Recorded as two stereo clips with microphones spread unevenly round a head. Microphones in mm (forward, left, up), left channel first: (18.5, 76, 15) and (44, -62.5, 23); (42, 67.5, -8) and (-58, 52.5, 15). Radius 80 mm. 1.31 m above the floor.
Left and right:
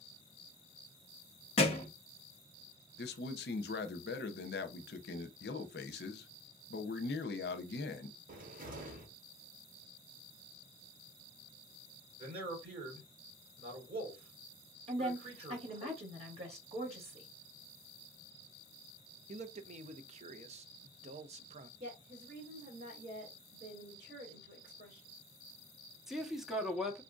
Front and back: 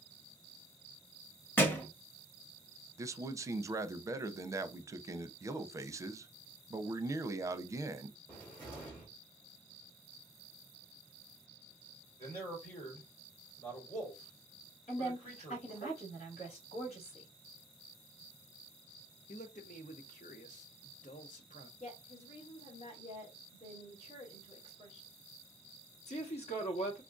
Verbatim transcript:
This wood seems rather better than that we took in at Yellow Faces, but we're nearly out again. Then there appeared not a wolf, and but then a creature. I can imagine that I'm dressed gorgeously. He looked at me with a curious, dull surprise. Yet his reasons have not yet been matured into expression. See if he's got a weapon.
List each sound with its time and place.
1.6 s a thud: 85° left, 0.9 m
3.0 s a man speaking: 125° left, 0.5 m
8.3 s a cupboard door: 65° right, 1.1 m
12.2 s a man speaking: 35° right, 3 m
14.9 s a woman speaking: 35° right, 1.8 m
19.3 s a man speaking: 35° right, 0.6 m
21.8 s a woman speaking: 50° right, 2.5 m
26.1 s a man speaking: 10° left, 1.0 m